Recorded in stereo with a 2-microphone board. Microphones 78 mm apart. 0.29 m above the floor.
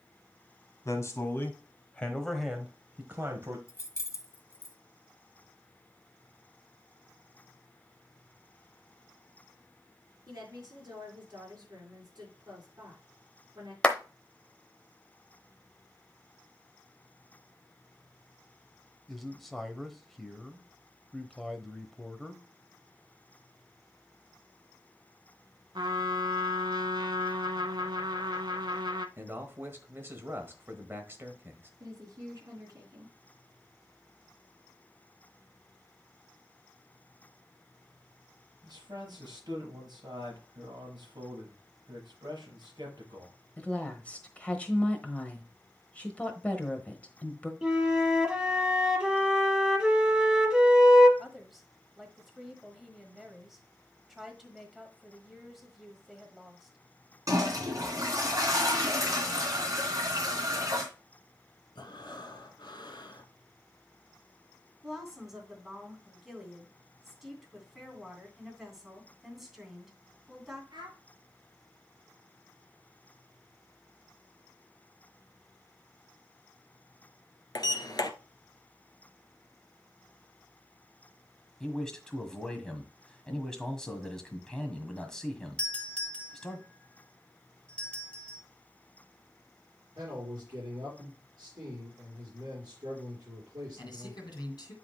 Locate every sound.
0.8 s a man speaking: 45° left (ahead or behind), 1.6 m; by 3.6 s 40° right (ahead or behind), 1.2 m
3.7 s keys jangling: 40° left (ahead or behind), 1.1 m
10.3 s a woman speaking: 50° right (ahead or behind), 5 m
13.8 s a clap: 15° left (ahead or behind), 0.9 m
19.1 s a man speaking: centre (ahead or behind), 1.0 m
25.8 s a trumpet: 80° right, 0.6 m
29.2 s a man speaking: 30° right (ahead or behind), 1.3 m
31.8 s a woman speaking: 45° right (ahead or behind), 3.5 m
38.6 s a man speaking: 60° right (ahead or behind), 5.5 m
43.6 s a woman speaking: 20° left (ahead or behind), 1.2 m
47.6 s a flute: 10° right (ahead or behind), 1.1 m
51.2 s a woman speaking: 5° right (ahead or behind), 1.3 m
57.3 s a toilet flushing: 45° right (ahead or behind), 3 m
61.8 s breathing: 75° left (ahead or behind), 1.6 m
64.8 s a woman speaking: 5° right (ahead or behind), 3 m
70.7 s a child speaking: 60° right (ahead or behind), 4.5 m
77.5 s a sliding door: 60° left (ahead or behind), 0.8 m
81.6 s a man speaking: 10° left (ahead or behind), 1.6 m
85.6 s a doorbell: 15° left (ahead or behind), 2.5 m
90.0 s a man speaking: 50° right (ahead or behind), 5.5 m
93.8 s a man speaking: 65° left (ahead or behind), 3 m